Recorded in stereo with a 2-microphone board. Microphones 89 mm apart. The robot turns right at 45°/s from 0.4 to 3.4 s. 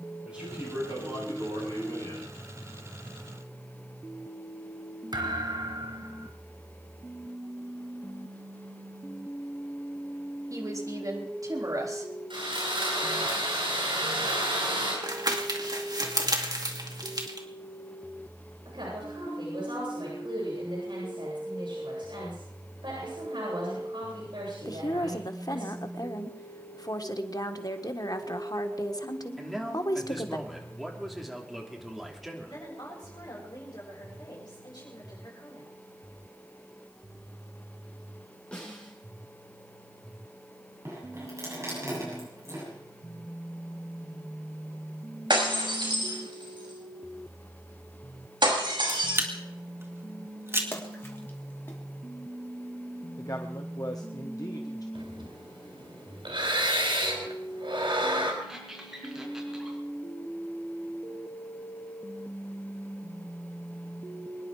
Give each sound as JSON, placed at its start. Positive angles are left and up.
{"t": 0.2, "sound": "a man speaking", "azimuth_deg": -165, "distance_m": 9.0}
{"t": 5.1, "sound": "a thud", "side_deg": -55, "distance_m": 3.0}
{"t": 10.5, "sound": "a woman speaking", "side_deg": -40, "distance_m": 4.0}
{"t": 12.3, "sound": "sawing", "side_deg": -75, "distance_m": 10.0}
{"t": 15.0, "sound": "crumpling", "side_deg": -50, "distance_m": 2.0}
{"t": 18.6, "sound": "a woman speaking", "side_deg": -65, "distance_m": 8.5}
{"t": 24.6, "sound": "a woman speaking", "side_deg": 45, "distance_m": 1.4}
{"t": 29.4, "sound": "a man speaking", "side_deg": 0, "distance_m": 3.0}
{"t": 32.4, "sound": "a woman speaking", "side_deg": 50, "distance_m": 7.0}
{"t": 38.5, "sound": "a snare drum", "side_deg": 15, "distance_m": 6.5}
{"t": 40.9, "sound": "dripping", "side_deg": -35, "distance_m": 7.5}
{"t": 45.3, "sound": "breaking glass", "side_deg": -65, "distance_m": 6.5}
{"t": 48.9, "sound": "a camera shutter", "side_deg": -30, "distance_m": 2.0}
{"t": 50.7, "sound": "a splash", "side_deg": 30, "distance_m": 3.0}
{"t": 53.2, "sound": "a man speaking", "side_deg": 45, "distance_m": 1.3}
{"t": 55.0, "sound": "breathing", "side_deg": -75, "distance_m": 4.0}
{"t": 58.4, "sound": "a squeak", "side_deg": -5, "distance_m": 4.5}